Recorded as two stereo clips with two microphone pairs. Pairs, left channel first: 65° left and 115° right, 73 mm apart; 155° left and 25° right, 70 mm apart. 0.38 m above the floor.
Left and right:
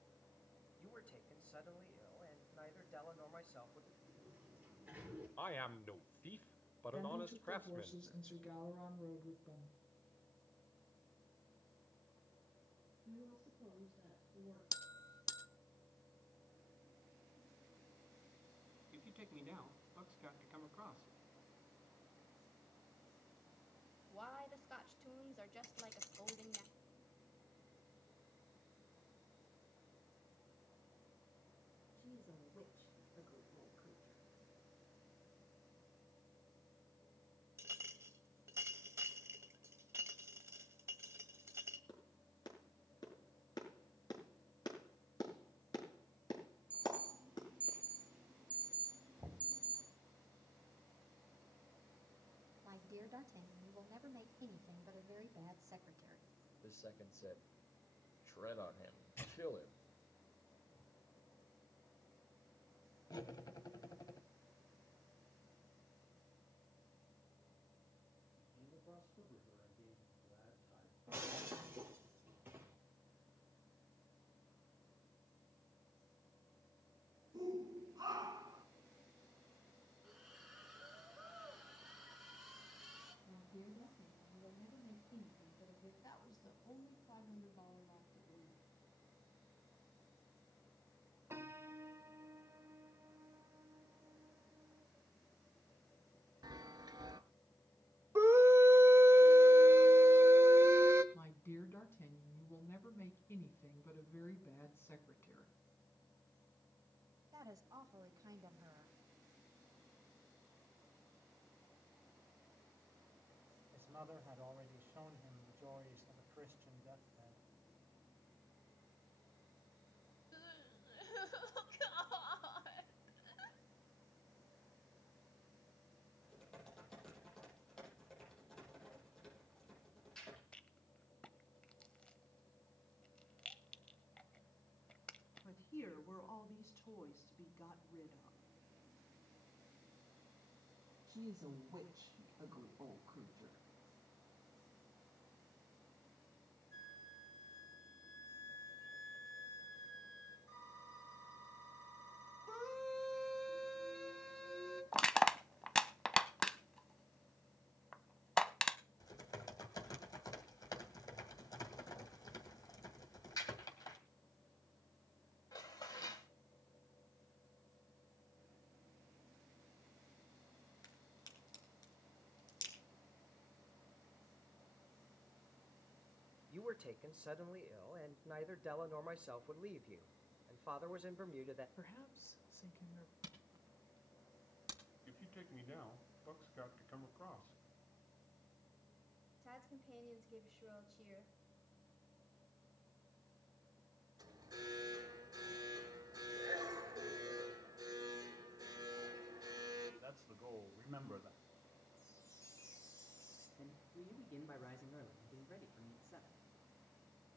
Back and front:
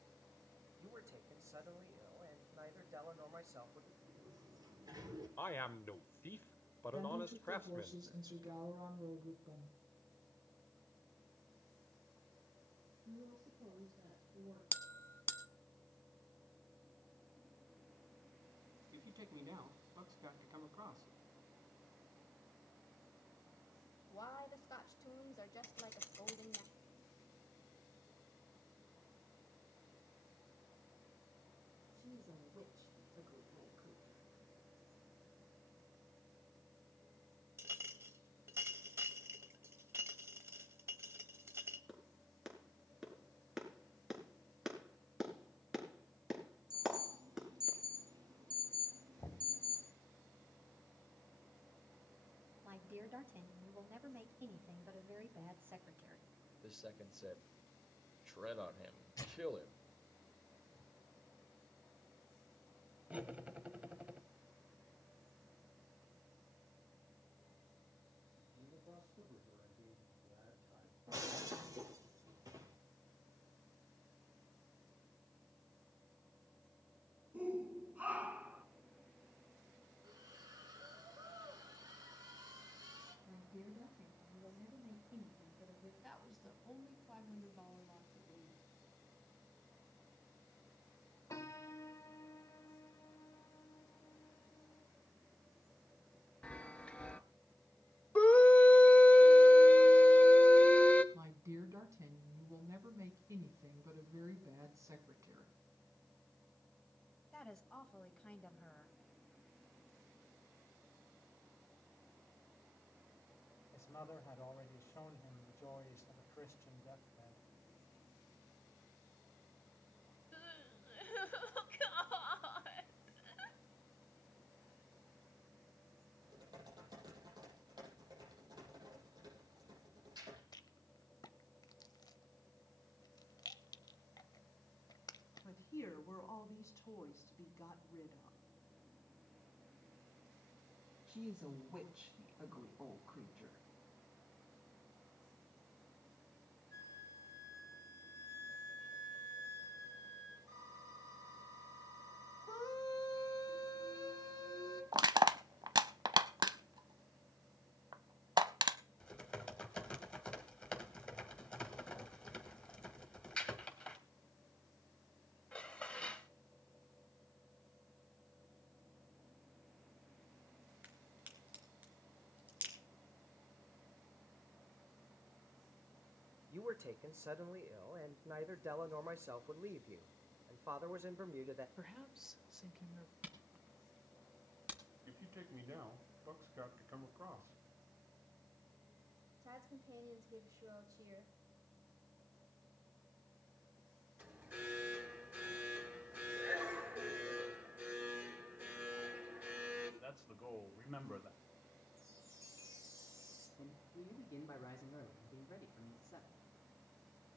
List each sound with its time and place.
0.8 s a man speaking: straight ahead, 2.5 m
4.0 s a sliding door: 45° right, 9.5 m
5.4 s a man speaking: 115° left, 1.1 m
6.9 s a woman speaking: 10° right, 4.5 m
13.1 s a woman speaking: 35° right, 8 m
14.7 s a bell: 95° left, 0.9 m
18.9 s a man speaking: 40° right, 3 m
24.1 s a woman speaking: 150° left, 1.5 m
25.6 s scissors: 105° left, 2 m
32.0 s a woman speaking: 5° left, 5 m
37.6 s a clink: 70° right, 1.4 m
41.9 s a clap: 60° left, 5.5 m
46.7 s an alarm: 40° right, 9.5 m
49.2 s knocking: 165° right, 1.9 m
52.6 s a woman speaking: 80° right, 2.5 m
56.6 s a man speaking: 55° left, 1.7 m
59.2 s tearing paper: 120° left, 3.5 m
63.1 s cutlery clinking: 45° left, 1.2 m
68.4 s a man speaking: 15° left, 9 m
71.1 s breaking glass: 55° right, 5.5 m
77.3 s a shout: 90° right, 3 m
80.0 s a splash: 30° right, 4.5 m
83.2 s a woman speaking: 40° left, 7 m
86.0 s a woman speaking: 65° left, 2.5 m
91.3 s a piano: 165° right, 0.6 m
96.4 s a chime: 130° right, 1.1 m
98.2 s a scream: 145° right, 1.2 m
101.1 s a woman speaking: 15° left, 4 m
107.3 s a woman speaking: 120° right, 1.8 m
113.7 s a man speaking: 160° right, 1.8 m
120.3 s crying: 85° left, 0.9 m
126.2 s typing on a keyboard: 15° right, 8 m
130.5 s a rattle: 140° left, 0.7 m
135.4 s a woman speaking: 110° left, 3.5 m
141.1 s a woman speaking: 100° right, 3 m
146.7 s a flute: 105° left, 3 m
150.5 s a phone ringing: 15° left, 9 m
152.5 s a scream: 145° left, 2 m
154.9 s crushing: 15° right, 0.6 m
159.0 s typing on a keyboard: 80° left, 2 m
165.5 s dishes clattering: 80° left, 1.2 m
170.8 s a crack: 40° left, 3.5 m
176.5 s a man speaking: 50° right, 1.0 m
181.8 s a woman speaking: 50° left, 1.3 m
183.2 s a camera shutter: 95° right, 2.5 m
185.0 s a man speaking: 5° left, 2 m
189.4 s a woman speaking: 30° right, 2 m
194.2 s an alarm: 90° right, 7.5 m
200.0 s a man speaking: 105° right, 1.9 m
202.0 s a chime: 20° left, 4 m
203.6 s a man speaking: 120° left, 3 m